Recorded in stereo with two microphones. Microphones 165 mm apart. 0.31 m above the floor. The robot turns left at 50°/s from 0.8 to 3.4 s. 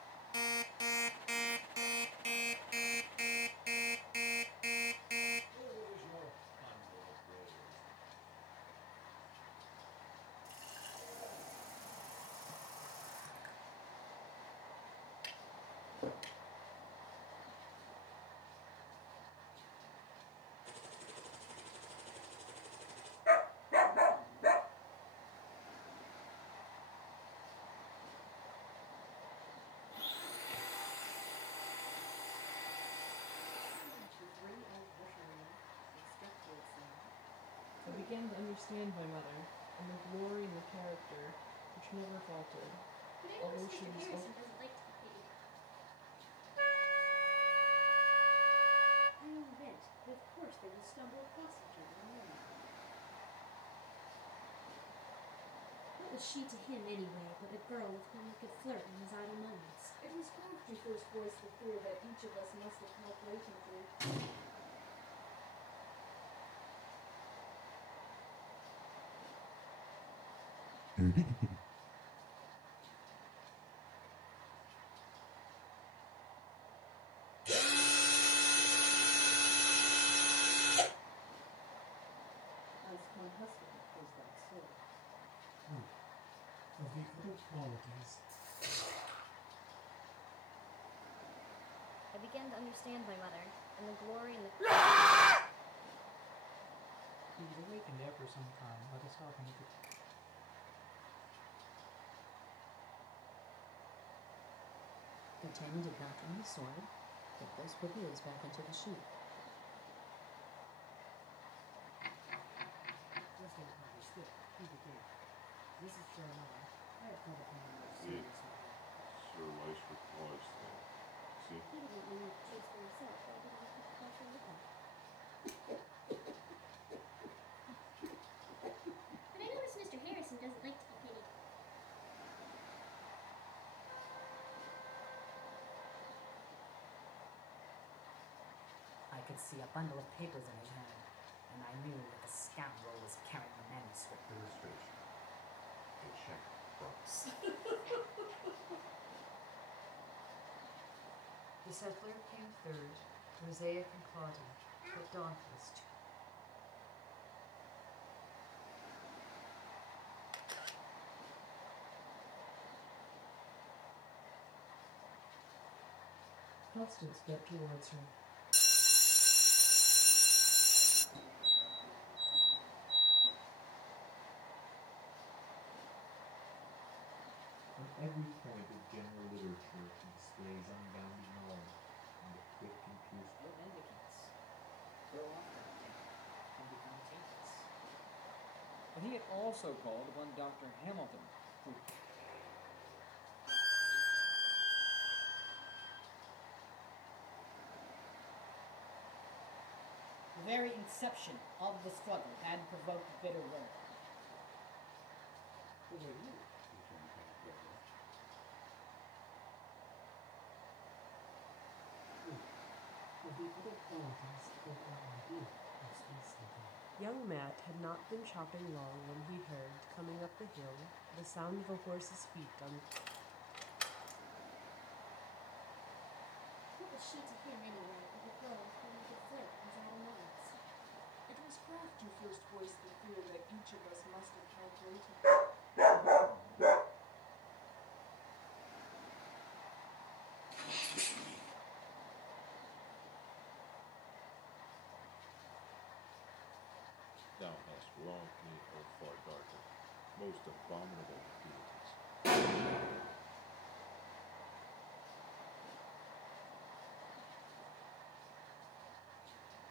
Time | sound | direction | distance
0.3 | an alarm clock | 30° left | 1.1 m
5.5 | a man speaking | 45° right (ahead or behind) | 6.5 m
10.4 | a running tap | 20° right (ahead or behind) | 2.5 m
15.2 | tapping | 75° right (ahead or behind) | 3 m
20.6 | typing on a keyboard | 45° right (ahead or behind) | 3.5 m
23.3 | a dog barking | 85° left | 1.2 m
29.9 | a blender | 20° left (ahead or behind) | 1.2 m
34.2 | a woman speaking | 65° right (ahead or behind) | 3.5 m
37.9 | a woman speaking | 35° right (ahead or behind) | 1.6 m
43.2 | a woman speaking | 75° right (ahead or behind) | 4.5 m
46.6 | a flute | 65° right (ahead or behind) | 0.6 m
49.2 | a woman speaking | 55° right (ahead or behind) | 5 m
56.0 | a woman speaking | 70° right (ahead or behind) | 4.5 m
60.0 | a woman speaking | 50° right (ahead or behind) | 4.5 m
64.0 | an explosion | 15° right (ahead or behind) | 2 m
71.0 | breathing | 75° right (ahead or behind) | 0.9 m
77.5 | a drill | 45° right (ahead or behind) | 7.5 m
82.8 | a woman speaking | 70° right (ahead or behind) | 6 m
85.7 | a man speaking | 40° right (ahead or behind) | 4.5 m
88.3 | a splash | 70° right (ahead or behind) | 4.5 m
92.1 | a woman speaking | 10° right (ahead or behind) | 1.4 m
94.6 | a scream | 5° right (ahead or behind) | 0.9 m
97.4 | a man speaking | 5° left (ahead or behind) | 1.9 m
99.8 | a finger snap | 50° right (ahead or behind) | 3 m
105.4 | a woman speaking | 20° left (ahead or behind) | 1.2 m
112.0 | ticking | 65° left (ahead or behind) | 0.6 m
113.4 | a man speaking | 70° right (ahead or behind) | 3.5 m
118.0 | a man speaking | 40° right (ahead or behind) | 2.5 m
121.7 | a woman speaking | 35° right (ahead or behind) | 1.2 m
125.4 | a whoosh | 80° right | 1.8 m
129.3 | a woman speaking | 80° right | 4.5 m
133.9 | a trumpet | 75° right (ahead or behind) | 6.5 m
139.1 | a man speaking | 15° left (ahead or behind) | 1.6 m
144.3 | a man speaking | centre (ahead or behind) | 1.6 m
147.1 | a giggle | 50° right (ahead or behind) | 6 m
151.7 | a woman speaking | 20° right (ahead or behind) | 3 m
154.8 | a child speaking | 70° right (ahead or behind) | 4 m
160.3 | a camera shutter | 25° right (ahead or behind) | 0.7 m
166.7 | a woman speaking | 70° right (ahead or behind) | 4 m
168.5 | a bell | centre (ahead or behind) | 0.5 m
171.2 | a fire alarm | 30° right (ahead or behind) | 4 m
177.8 | a man speaking | 65° right (ahead or behind) | 3 m
183.4 | a man speaking | 70° right (ahead or behind) | 6 m
188.9 | a man speaking | 40° left (ahead or behind) | 1.2 m
191.9 | a gunshot | 55° right (ahead or behind) | 2.5 m
193.5 | a violin | 20° right (ahead or behind) | 1.3 m
200.4 | a man speaking | 45° right (ahead or behind) | 1.9 m
205.9 | a man speaking | 40° right (ahead or behind) | 5.5 m
212.2 | a man speaking | 40° right (ahead or behind) | 7.5 m
217.0 | a woman speaking | 15° right (ahead or behind) | 1.0 m
222.9 | keys jangling | 5° left (ahead or behind) | 1.1 m
226.8 | a woman speaking | 60° right (ahead or behind) | 5.5 m
231.3 | a woman speaking | 30° right (ahead or behind) | 2.0 m
235.2 | a dog barking | 65° right (ahead or behind) | 2 m
240.5 | a sneeze | 60° right (ahead or behind) | 3.5 m
247.4 | a man speaking | 30° left (ahead or behind) | 1.0 m
252.2 | an explosion | 70° right (ahead or behind) | 5.5 m